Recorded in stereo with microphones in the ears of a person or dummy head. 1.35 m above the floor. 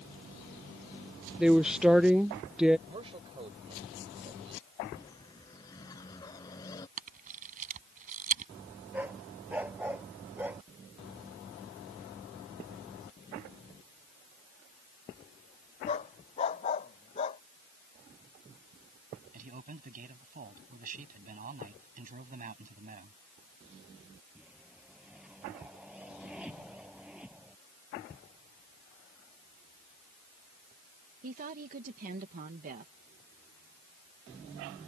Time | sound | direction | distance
1.4 | a woman speaking | 5° right (ahead or behind) | ?
2.9 | a man speaking | 35° right (ahead or behind) | ?
5.0 | a whoosh | 20° left (ahead or behind) | ?
7.0 | a camera shutter | 45° right (ahead or behind) | ?
8.9 | a dog barking | 10° right (ahead or behind) | ?
15.9 | a dog barking | 35° left (ahead or behind) | ?
19.3 | a man speaking | 45° right (ahead or behind) | ?
24.4 | a whoosh | 10° right (ahead or behind) | ?
31.2 | a woman speaking | 45° right (ahead or behind) | ?